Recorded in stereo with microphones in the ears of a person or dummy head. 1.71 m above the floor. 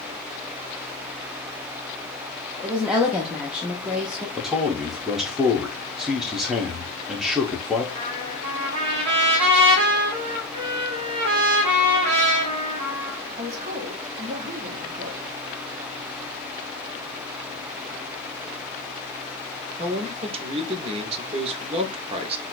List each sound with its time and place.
2.6 s a woman speaking: 10° right (ahead or behind), 0.6 m
4.4 s a man speaking: centre (ahead or behind), 0.6 m
8.0 s a trumpet: 25° right (ahead or behind), 1.1 m
13.3 s a woman speaking: 40° right (ahead or behind), 1.0 m
19.8 s a man speaking: 35° right (ahead or behind), 0.6 m